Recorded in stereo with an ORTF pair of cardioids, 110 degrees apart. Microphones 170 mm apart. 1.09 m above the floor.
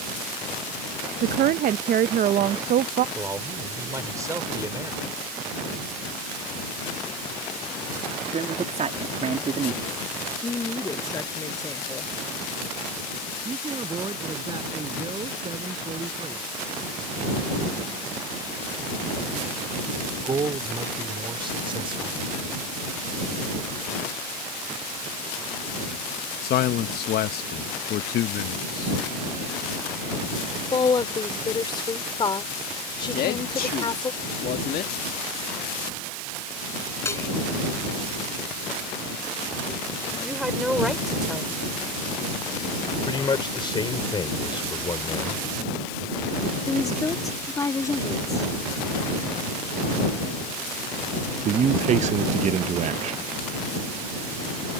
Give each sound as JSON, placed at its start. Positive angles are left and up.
{"t": 1.2, "sound": "a woman speaking", "azimuth_deg": -55}
{"t": 3.1, "sound": "a man speaking", "azimuth_deg": -20}
{"t": 8.1, "sound": "a man speaking", "azimuth_deg": -40}
{"t": 10.4, "sound": "a woman speaking", "azimuth_deg": 20}
{"t": 13.4, "sound": "a woman speaking", "azimuth_deg": -30}
{"t": 20.2, "sound": "a man speaking", "azimuth_deg": -30}
{"t": 26.4, "sound": "a man speaking", "azimuth_deg": 65}
{"t": 30.7, "sound": "a woman speaking", "azimuth_deg": 25}
{"t": 33.1, "sound": "a woman speaking", "azimuth_deg": 60}
{"t": 37.0, "sound": "a bell", "azimuth_deg": 15}
{"t": 40.2, "sound": "a woman speaking", "azimuth_deg": -5}
{"t": 43.1, "sound": "a man speaking", "azimuth_deg": 25}
{"t": 46.7, "sound": "a woman speaking", "azimuth_deg": 20}
{"t": 51.5, "sound": "a man speaking", "azimuth_deg": -45}